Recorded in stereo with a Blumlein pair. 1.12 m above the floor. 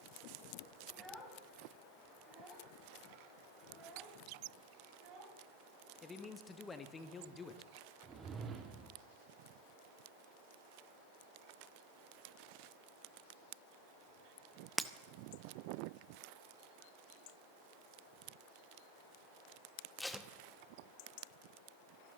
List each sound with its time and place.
0.9 s a child speaking: straight ahead, 4 m; by 5.4 s 35° right, 4 m
6.0 s a man speaking: 15° left, 1.5 m
8.0 s a whoosh: 20° right, 1.5 m
14.8 s breaking glass: 10° right, 0.8 m
20.0 s tape being pulled: 5° left, 1.1 m